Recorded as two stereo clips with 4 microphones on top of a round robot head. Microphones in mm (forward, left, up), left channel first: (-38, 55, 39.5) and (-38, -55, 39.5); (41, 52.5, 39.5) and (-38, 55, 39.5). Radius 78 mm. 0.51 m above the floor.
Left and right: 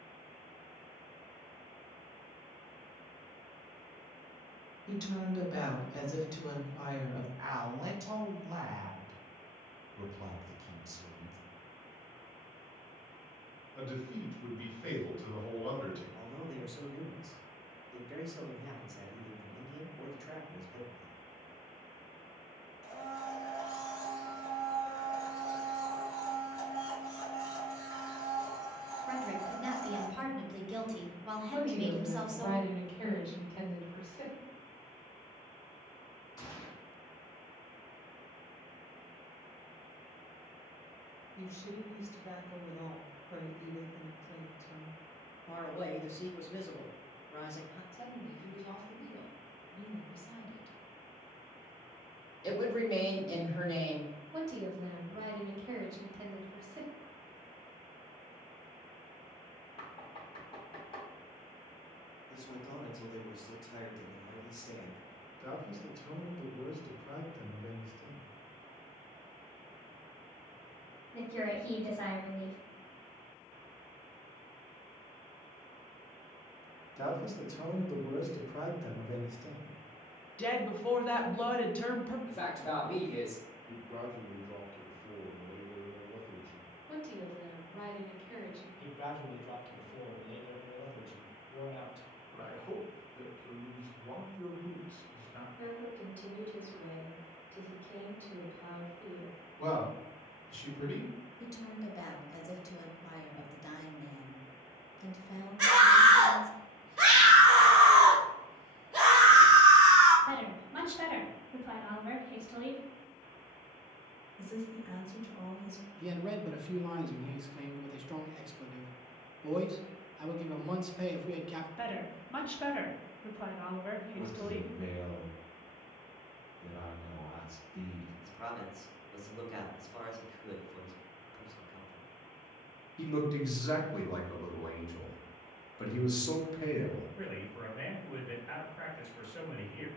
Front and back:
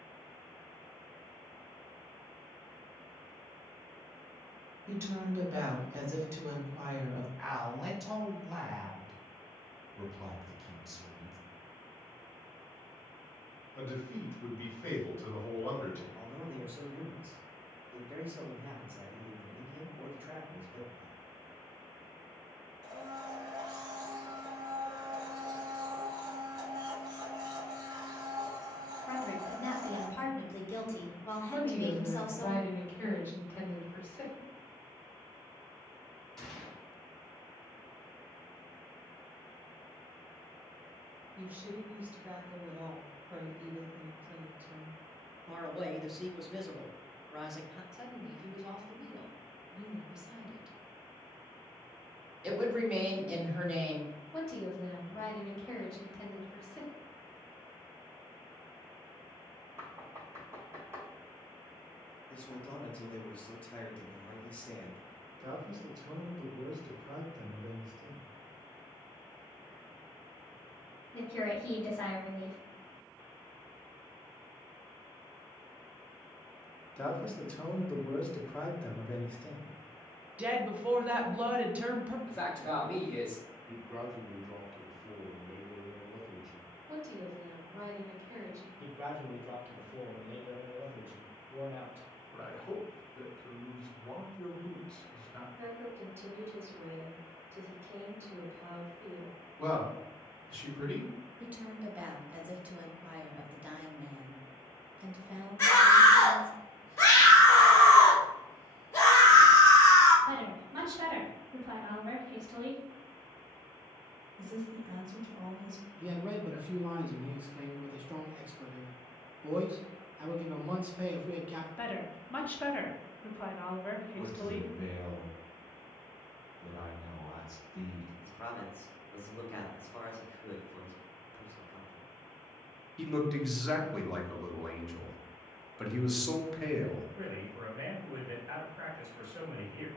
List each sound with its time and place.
4.9 s a woman speaking: 130° left, 1.2 m
7.4 s a man speaking: 95° right, 0.8 m
13.8 s a man speaking: 20° left, 1.4 m
16.1 s a man speaking: 175° left, 1.1 m
22.8 s a blender: 145° left, 1.1 m
29.1 s a woman speaking: 10° right, 0.7 m
31.5 s a woman speaking: 55° left, 1.9 m
36.4 s a gunshot: 80° left, 1.4 m
41.4 s a woman speaking: 130° left, 0.8 m
45.5 s a man speaking: 95° left, 0.7 m
47.9 s a woman speaking: 100° left, 1.1 m
52.4 s a woman speaking: 115° left, 1.5 m
54.3 s a woman speaking: 75° right, 0.9 m
59.8 s knocking: 125° left, 1.8 m
62.3 s a man speaking: 60° left, 0.9 m
65.4 s a man speaking: 170° left, 1.6 m
71.1 s a woman speaking: 45° left, 1.1 m
77.0 s a man speaking: 65° left, 1.0 m
80.4 s a woman speaking: 145° left, 0.7 m
82.3 s a man speaking: 75° left, 1.8 m
83.7 s a man speaking: 100° left, 1.2 m
86.9 s a woman speaking: 165° left, 1.4 m
88.8 s a man speaking: 115° left, 2.0 m
92.3 s a man speaking: 50° left, 1.0 m
95.6 s a woman speaking: 155° left, 1.2 m
99.6 s a man speaking: 75° left, 1.8 m
101.4 s a woman speaking: 120° left, 0.8 m
105.6 s a scream: 20° right, 0.8 m
110.3 s a woman speaking: 175° right, 1.1 m
114.4 s a woman speaking: 155° left, 2.0 m
116.0 s a man speaking: 165° right, 0.6 m
121.8 s a woman speaking: 30° left, 0.7 m
124.2 s a man speaking: 25° left, 1.5 m
128.2 s a man speaking: 5° left, 0.8 m
133.0 s a man speaking: 85° left, 0.8 m
137.2 s a man speaking: 145° left, 1.7 m